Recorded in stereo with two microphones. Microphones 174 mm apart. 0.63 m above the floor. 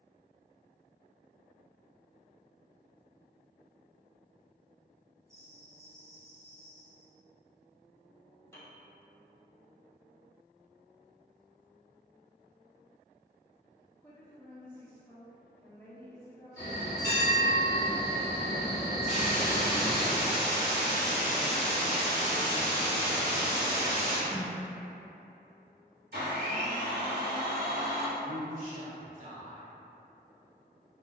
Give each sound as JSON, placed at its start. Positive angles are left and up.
{"t": 5.3, "sound": "a bell", "side_deg": 5, "distance_m": 1.0}
{"t": 8.5, "sound": "a piano", "side_deg": 15, "distance_m": 1.3}
{"t": 13.8, "sound": "a woman speaking", "side_deg": 10, "distance_m": 0.7}
{"t": 16.6, "sound": "a bell", "side_deg": 20, "distance_m": 1.3}
{"t": 19.1, "sound": "a hiss", "side_deg": 40, "distance_m": 0.7}
{"t": 24.3, "sound": "a snare drum", "side_deg": 50, "distance_m": 1.1}
{"t": 26.1, "sound": "a blender", "side_deg": -65, "distance_m": 0.9}
{"t": 28.2, "sound": "a man speaking", "side_deg": -45, "distance_m": 0.9}